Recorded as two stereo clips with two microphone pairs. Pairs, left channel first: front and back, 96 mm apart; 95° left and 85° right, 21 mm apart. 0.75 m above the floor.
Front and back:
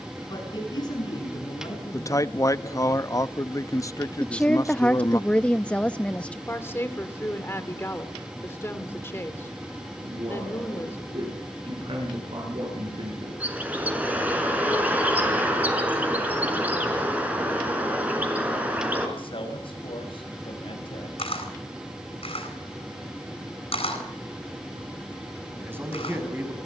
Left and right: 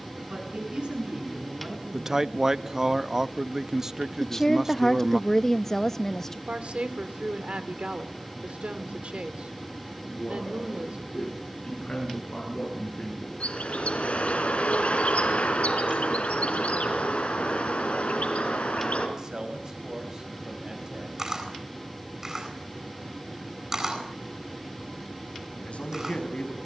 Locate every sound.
0.3 s a man speaking: 40° right, 9.5 m; by 2.9 s 50° right, 11.5 m
1.9 s a man speaking: 25° right, 0.6 m
4.2 s a woman speaking: 65° left, 0.7 m
6.5 s a woman speaking: 60° right, 2.5 m
10.0 s a man speaking: 150° left, 8 m
13.4 s a bird: 110° left, 5.5 m
19.2 s a man speaking: 25° right, 5.5 m
21.2 s a camera shutter: 10° right, 9 m
25.6 s a man speaking: 115° left, 6.5 m